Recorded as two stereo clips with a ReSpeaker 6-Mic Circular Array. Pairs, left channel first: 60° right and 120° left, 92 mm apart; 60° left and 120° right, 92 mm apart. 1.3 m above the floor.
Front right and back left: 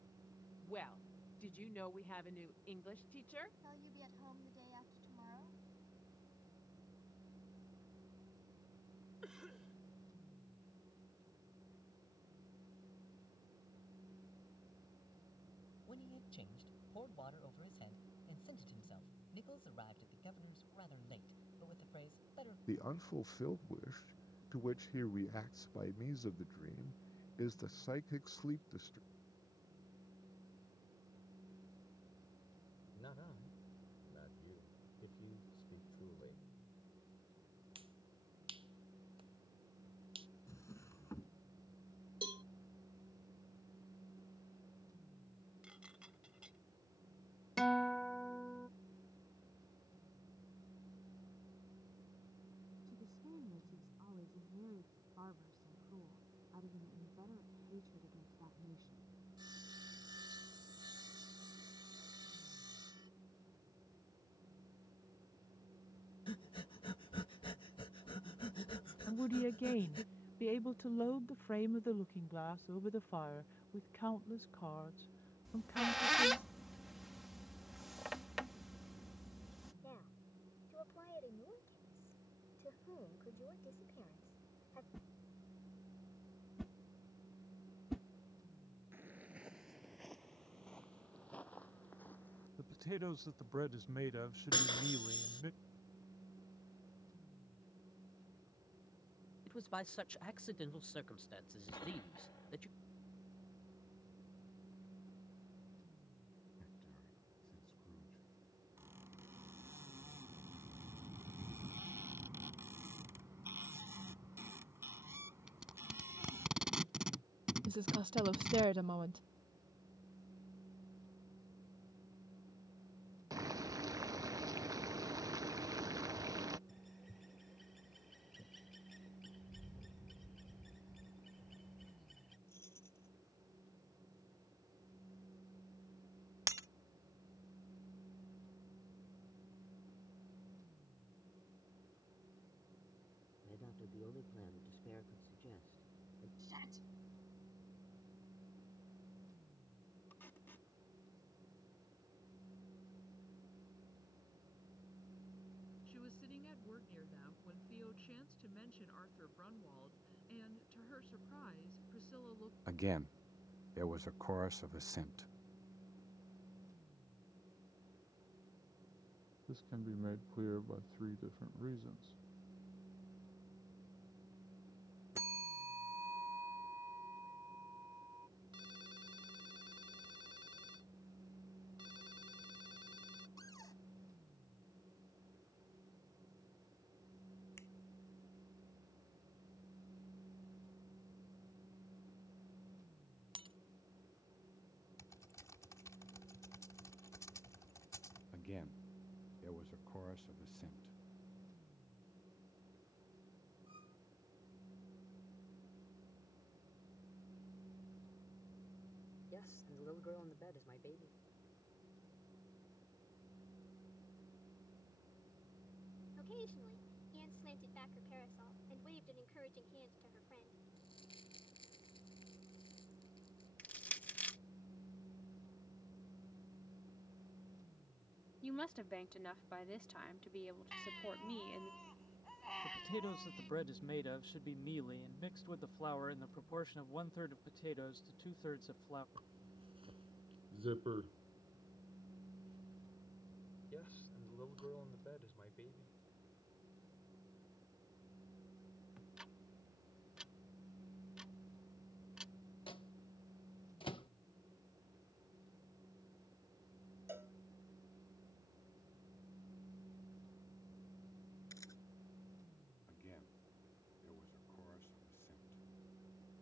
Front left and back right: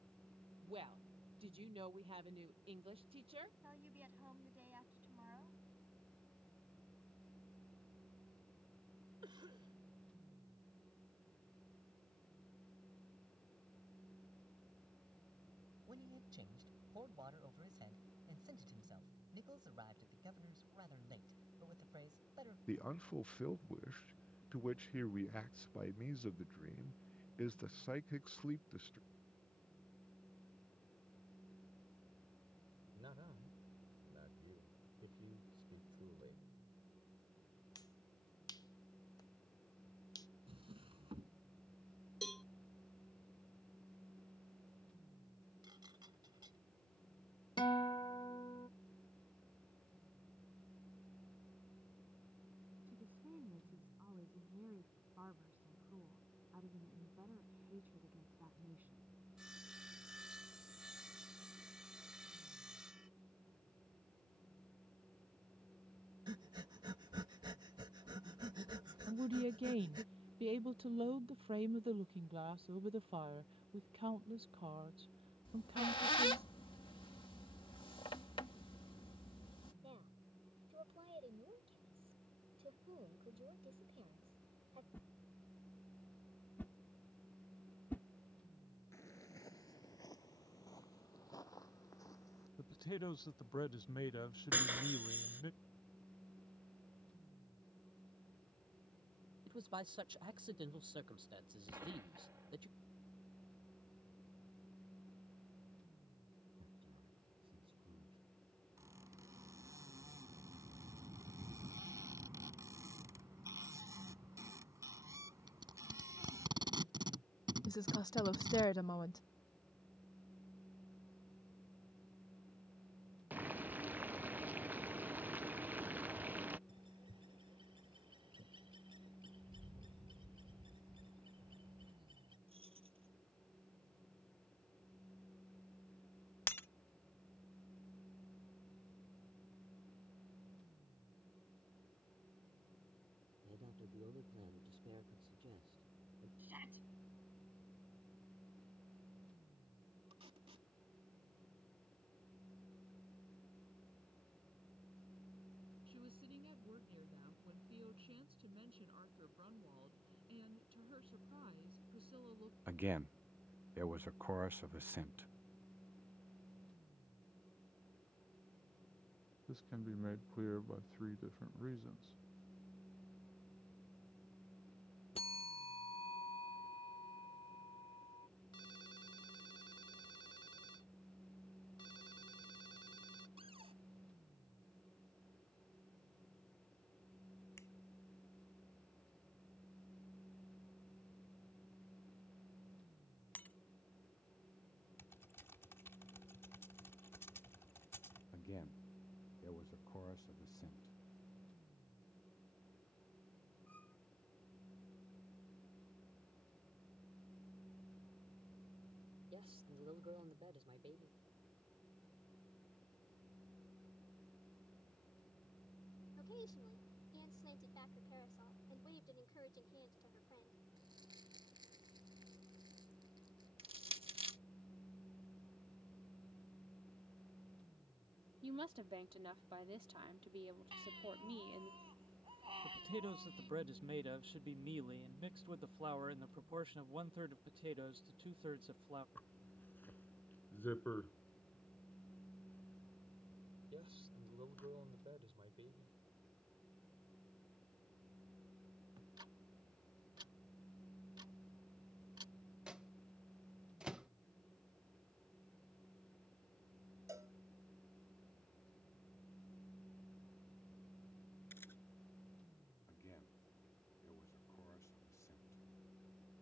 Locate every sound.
0.6 s a woman speaking: 135° right
3.6 s a woman speaking: 170° left
9.2 s a cough: 155° right
15.9 s a man speaking: 80° right
22.7 s a man speaking: 15° right
33.0 s a man speaking: 90° right
37.8 s a finger snap: 105° left
40.5 s a drawer: 115° right
42.2 s a cowbell: 145° left
45.6 s dishes clattering: 160° right
47.6 s a guitar: 25° left
52.9 s a woman speaking: 165° left
59.4 s sawing: 155° left
66.3 s breathing: 80° right
69.0 s a woman speaking: 125° right
75.5 s a squeak: 35° left
79.8 s a woman speaking: 125° right
84.9 s a whoosh: 30° left
88.9 s footsteps: 80° left; by 92.5 s 10° left
92.6 s a man speaking: 85° left
94.5 s breaking glass: 50° right
99.5 s a man speaking: 135° right
101.7 s a gunshot: 75° right
106.6 s a man speaking: 140° right
108.8 s a squeak: straight behind
115.5 s tape being pulled: 160° right
117.7 s a woman speaking: 100° left
123.3 s boiling: 170° left
126.7 s a bird: 150° right
132.5 s keys jangling: 120° right
136.5 s breaking glass: 105° left
143.4 s a man speaking: 130° right
146.4 s a shout: 170° left
150.1 s tape being pulled: 125° right
155.9 s a woman speaking: 140° right
162.7 s a man speaking: 170° left
169.5 s a man speaking: 155° left
175.2 s a bell: 60° left
178.5 s a ringtone: 90° left
183.4 s a cupboard door: 110° right
187.6 s a finger snap: straight ahead
193.3 s breaking glass: 130° left
195.0 s typing on a keyboard: 5° right
198.3 s a man speaking: 25° left
203.7 s a violin: 130° left
209.3 s a man speaking: 120° right
216.2 s a woman speaking: 15° left
220.8 s crumpling: 80° right
223.6 s crushing: 130° right
228.4 s a woman speaking: 140° right
230.7 s a baby crying: 145° right
232.6 s a man speaking: 100° right
239.2 s a zipper: 130° left
243.7 s a man speaking: 135° right
249.0 s ticking: 160° right
252.7 s a microwave: 40° right
257.1 s a cowbell: 175° right
261.5 s a camera shutter: 5° right
262.9 s a man speaking: 5° left